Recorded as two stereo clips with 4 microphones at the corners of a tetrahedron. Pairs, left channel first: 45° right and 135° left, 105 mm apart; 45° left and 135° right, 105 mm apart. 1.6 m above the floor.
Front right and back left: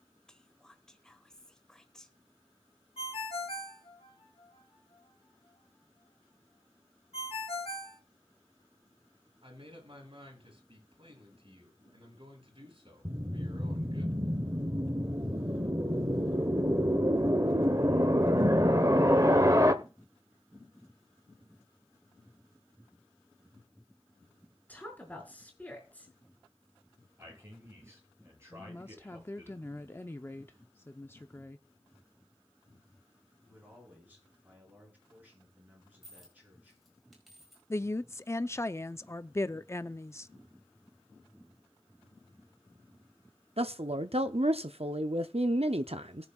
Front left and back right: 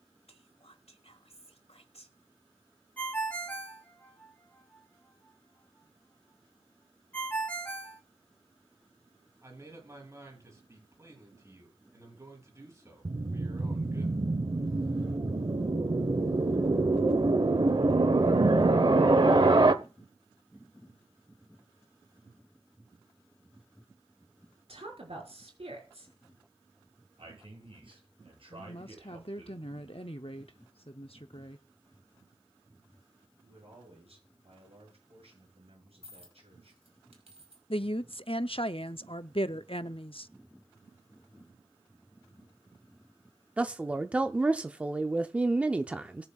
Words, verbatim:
Do you want to know a secret? I made up my mind to speak plainly to you, and I'm going to do so for your own good. Talk about spirits. I came east and tried to get must have their dinner at any rate, said Mister Gray. Would always buy a large portion of the members of that church. The Utes and Cheyennes are bitter enemies. Thus the Lord dealt mercifully with me many times,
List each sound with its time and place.
0.3 s whispering: 40° left, 1.5 m
3.0 s a ringtone: 30° right, 2 m
9.4 s a man speaking: 165° left, 6.5 m
13.1 s a whoosh: 170° right, 1.0 m
24.7 s a woman speaking: 120° right, 4.5 m
27.2 s a man speaking: 160° right, 7.5 m
28.5 s a woman speaking: 25° left, 0.6 m
33.4 s a man speaking: 150° right, 8.5 m
36.0 s a dropped coin: 135° right, 4.5 m
37.7 s a woman speaking: 20° left, 0.5 m
43.6 s a man speaking: 150° left, 0.5 m